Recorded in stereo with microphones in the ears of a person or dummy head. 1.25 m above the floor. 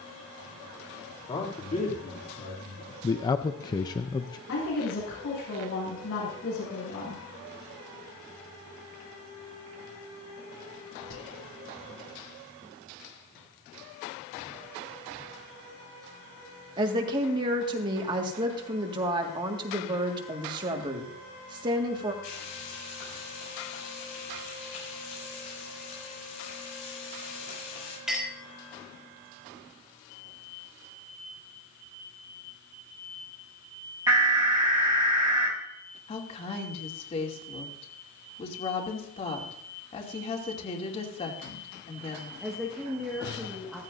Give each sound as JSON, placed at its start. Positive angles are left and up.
{"t": 1.3, "sound": "a man speaking", "side_deg": 30, "distance_m": 3.0}
{"t": 3.0, "sound": "a man speaking", "side_deg": 20, "distance_m": 0.5}
{"t": 4.5, "sound": "a woman speaking", "side_deg": 70, "distance_m": 7.5}
{"t": 11.1, "sound": "whispering", "side_deg": 70, "distance_m": 3.0}
{"t": 16.8, "sound": "a woman speaking", "side_deg": -25, "distance_m": 1.9}
{"t": 22.2, "sound": "frying", "side_deg": 55, "distance_m": 7.0}
{"t": 28.1, "sound": "a clink", "side_deg": 0, "distance_m": 3.5}
{"t": 34.1, "sound": "an alarm", "side_deg": -15, "distance_m": 9.0}
{"t": 36.1, "sound": "a woman speaking", "side_deg": 30, "distance_m": 2.5}
{"t": 42.4, "sound": "a woman speaking", "side_deg": 0, "distance_m": 1.7}